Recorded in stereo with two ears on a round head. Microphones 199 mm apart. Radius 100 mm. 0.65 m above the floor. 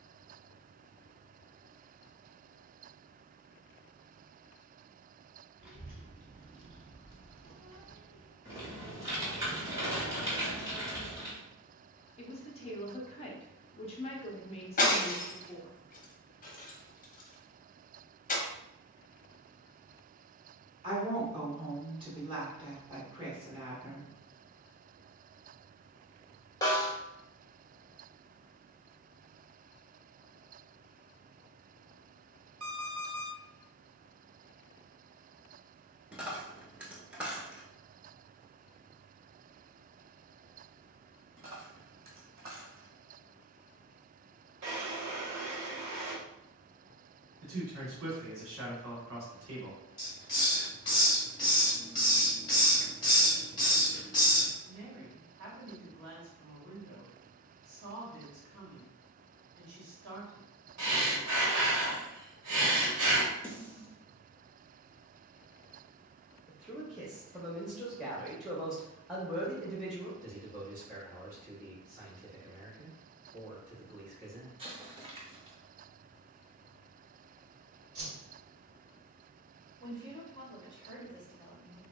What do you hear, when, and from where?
5.6 s a child speaking: 5° right (ahead or behind), 1.1 m; by 8.3 s 70° right (ahead or behind), 1.0 m
8.4 s typing on a keyboard: 15° right (ahead or behind), 0.9 m
12.2 s a woman speaking: 30° left (ahead or behind), 0.5 m
14.8 s breaking glass: 35° left (ahead or behind), 0.6 m
20.8 s a woman speaking: 20° right (ahead or behind), 1.2 m
26.6 s a snare drum: 15° left (ahead or behind), 0.6 m
32.6 s an alarm clock: 70° right (ahead or behind), 1.4 m
36.1 s a dropped coin: 5° right (ahead or behind), 0.7 m
41.4 s a dropped coin: 40° right (ahead or behind), 1.2 m
44.6 s a drawer: 75° right (ahead or behind), 1.2 m
47.4 s a man speaking: 65° right (ahead or behind), 1.7 m
50.0 s a hiss: 20° left (ahead or behind), 1.0 m
54.6 s a woman speaking: 50° right (ahead or behind), 1.3 m
60.8 s breathing: 80° right, 1.3 m
63.4 s a snare drum: 10° right (ahead or behind), 1.1 m
66.5 s a man speaking: centre (ahead or behind), 0.6 m
70.2 s a man speaking: 40° right (ahead or behind), 1.2 m
74.6 s an explosion: 25° right (ahead or behind), 0.6 m
78.0 s a whoosh: 30° right (ahead or behind), 0.9 m
79.8 s a woman speaking: 50° right (ahead or behind), 1.5 m